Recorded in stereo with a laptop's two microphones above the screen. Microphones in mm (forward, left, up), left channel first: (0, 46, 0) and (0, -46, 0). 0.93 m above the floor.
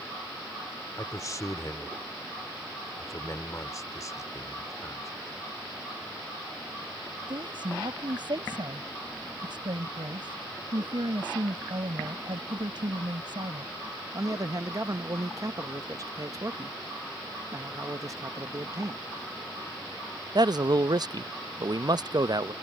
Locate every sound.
1.0 s a man speaking: 40° left (ahead or behind)
7.3 s a woman speaking: 65° right (ahead or behind)
14.1 s a man speaking: 40° right (ahead or behind)
20.4 s a man speaking: 55° right (ahead or behind)